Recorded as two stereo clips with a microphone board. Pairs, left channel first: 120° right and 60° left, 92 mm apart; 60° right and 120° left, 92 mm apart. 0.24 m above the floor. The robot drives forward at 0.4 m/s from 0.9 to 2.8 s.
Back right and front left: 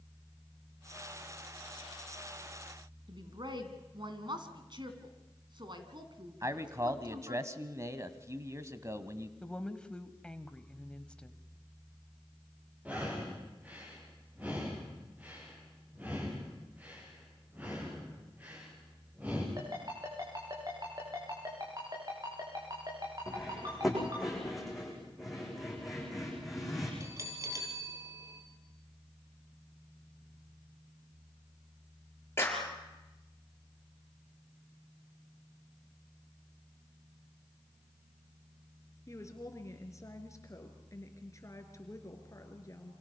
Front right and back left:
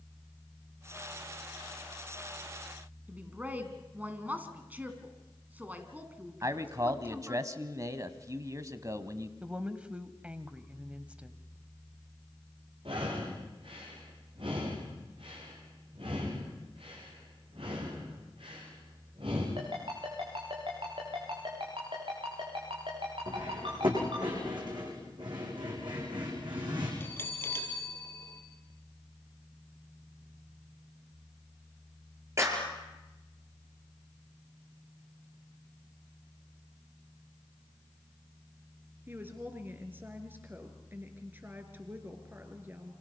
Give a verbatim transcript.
To be brave, one must be cheerful. So I hope you will be I recall the address you made a few years ago when you... The woman flew angry in an instant. He was holding it inside his coat, and it contrived to wiggle partly down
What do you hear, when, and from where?
3.1 s a woman speaking: 50° left, 2.5 m
6.4 s a man speaking: 95° left, 1.3 m
9.4 s a woman speaking: 175° left, 1.0 m
12.8 s breathing: 135° left, 9 m
19.6 s a ringtone: 105° left, 9.5 m
23.3 s cutlery clinking: 150° left, 8 m
27.0 s a bell: 5° left, 3 m
32.4 s a clap: 175° left, 4.5 m
39.1 s a woman speaking: 175° right, 3.5 m